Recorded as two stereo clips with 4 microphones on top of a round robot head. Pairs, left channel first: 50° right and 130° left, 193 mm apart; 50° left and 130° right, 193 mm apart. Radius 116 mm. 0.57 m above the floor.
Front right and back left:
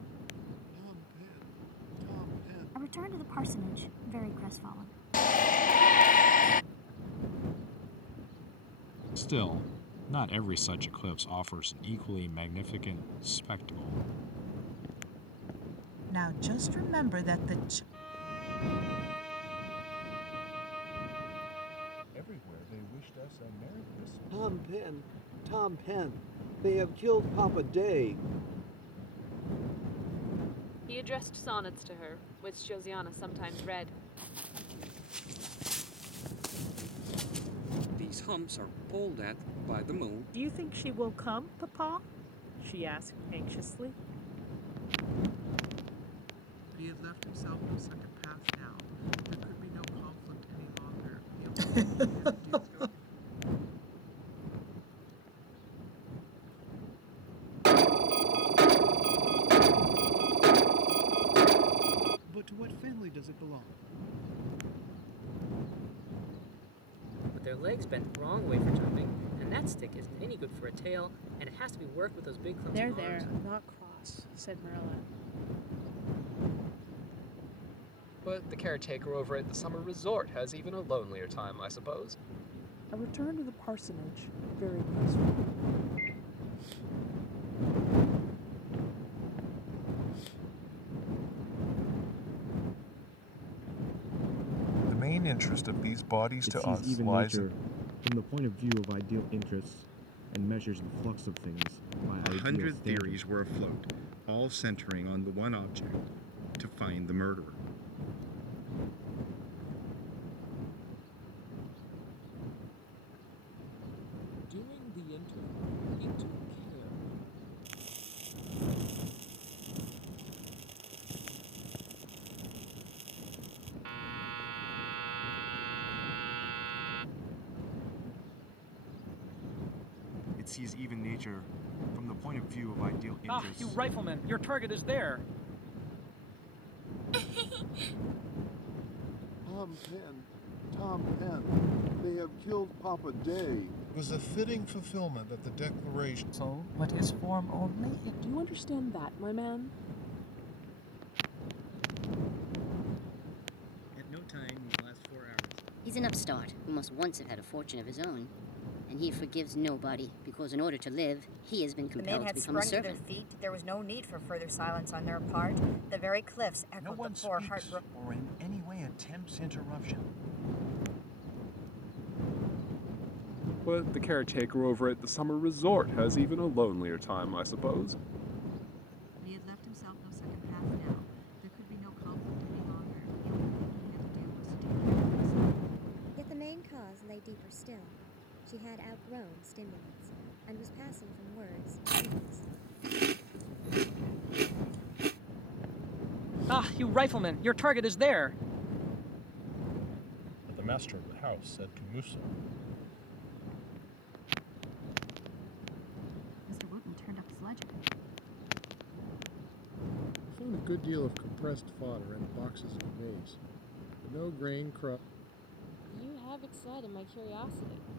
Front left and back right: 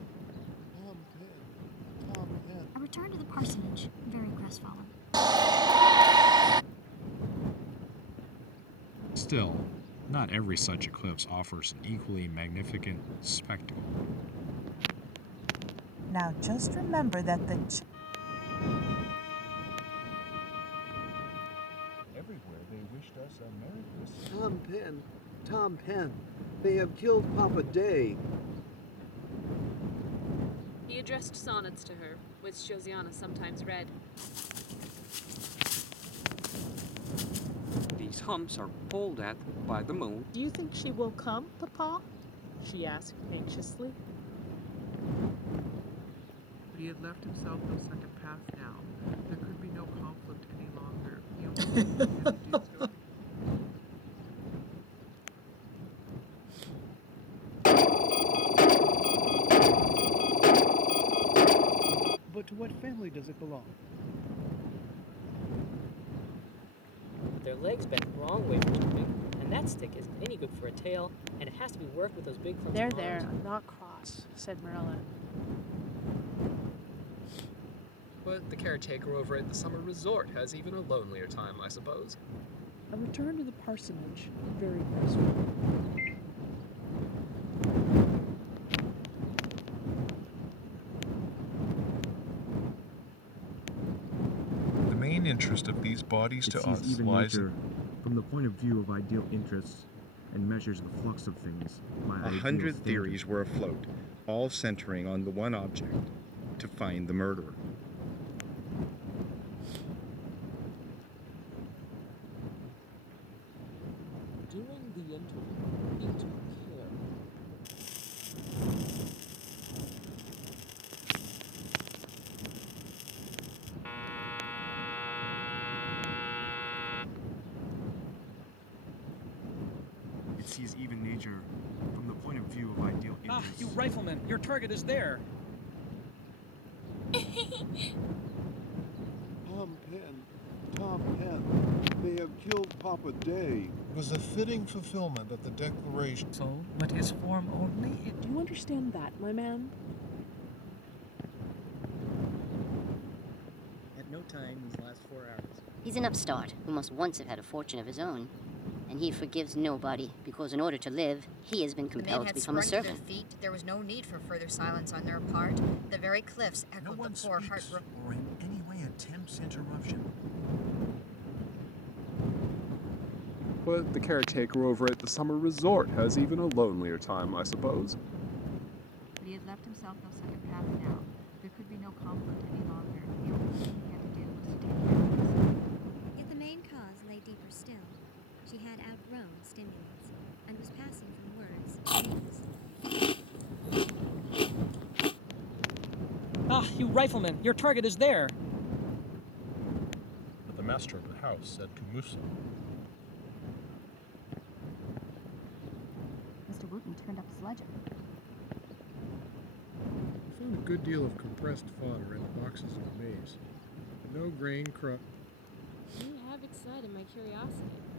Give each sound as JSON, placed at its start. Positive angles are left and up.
{"t": 0.7, "sound": "a man speaking", "azimuth_deg": 120}
{"t": 2.8, "sound": "a woman speaking", "azimuth_deg": 50}
{"t": 5.1, "sound": "a shout", "azimuth_deg": -70}
{"t": 9.2, "sound": "a man speaking", "azimuth_deg": 10}
{"t": 16.1, "sound": "a woman speaking", "azimuth_deg": 155}
{"t": 17.9, "sound": "a violin", "azimuth_deg": 40}
{"t": 22.1, "sound": "a man speaking", "azimuth_deg": 0}
{"t": 24.3, "sound": "a man speaking", "azimuth_deg": 80}
{"t": 30.9, "sound": "a woman speaking", "azimuth_deg": 30}
{"t": 34.2, "sound": "running footsteps", "azimuth_deg": 45}
{"t": 38.0, "sound": "a man speaking", "azimuth_deg": 135}
{"t": 40.3, "sound": "a woman speaking", "azimuth_deg": 75}
{"t": 46.7, "sound": "a woman speaking", "azimuth_deg": 150}
{"t": 51.6, "sound": "a giggle", "azimuth_deg": -175}
{"t": 57.6, "sound": "an alarm", "azimuth_deg": 100}
{"t": 62.3, "sound": "a man speaking", "azimuth_deg": 135}
{"t": 67.4, "sound": "a man speaking", "azimuth_deg": 105}
{"t": 72.7, "sound": "a woman speaking", "azimuth_deg": 135}
{"t": 78.2, "sound": "a man speaking", "azimuth_deg": 35}
{"t": 82.9, "sound": "a woman speaking", "azimuth_deg": 25}
{"t": 86.0, "sound": "a microwave", "azimuth_deg": 20}
{"t": 94.9, "sound": "a man speaking", "azimuth_deg": 25}
{"t": 96.4, "sound": "a man speaking", "azimuth_deg": 75}
{"t": 102.2, "sound": "a man speaking", "azimuth_deg": 145}
{"t": 114.5, "sound": "a woman speaking", "azimuth_deg": -20}
{"t": 117.7, "sound": "frying", "azimuth_deg": 70}
{"t": 123.8, "sound": "a buzzer", "azimuth_deg": 135}
{"t": 130.4, "sound": "a man speaking", "azimuth_deg": 40}
{"t": 133.3, "sound": "a man speaking", "azimuth_deg": 50}
{"t": 137.1, "sound": "a giggle", "azimuth_deg": 115}
{"t": 139.5, "sound": "a man speaking", "azimuth_deg": 10}
{"t": 143.9, "sound": "a man speaking", "azimuth_deg": 0}
{"t": 146.3, "sound": "a man speaking", "azimuth_deg": 20}
{"t": 148.2, "sound": "a woman speaking", "azimuth_deg": 10}
{"t": 154.0, "sound": "a man speaking", "azimuth_deg": -20}
{"t": 155.8, "sound": "a woman speaking", "azimuth_deg": -45}
{"t": 162.0, "sound": "a woman speaking", "azimuth_deg": 30}
{"t": 166.8, "sound": "a man speaking", "azimuth_deg": 45}
{"t": 173.7, "sound": "a man speaking", "azimuth_deg": 5}
{"t": 179.2, "sound": "a woman speaking", "azimuth_deg": 145}
{"t": 186.2, "sound": "a woman speaking", "azimuth_deg": 55}
{"t": 191.9, "sound": "chewing", "azimuth_deg": 110}
{"t": 196.5, "sound": "a man speaking", "azimuth_deg": 50}
{"t": 200.5, "sound": "a man speaking", "azimuth_deg": 85}
{"t": 206.5, "sound": "a woman speaking", "azimuth_deg": 125}
{"t": 210.3, "sound": "a man speaking", "azimuth_deg": 15}
{"t": 215.9, "sound": "a woman speaking", "azimuth_deg": 15}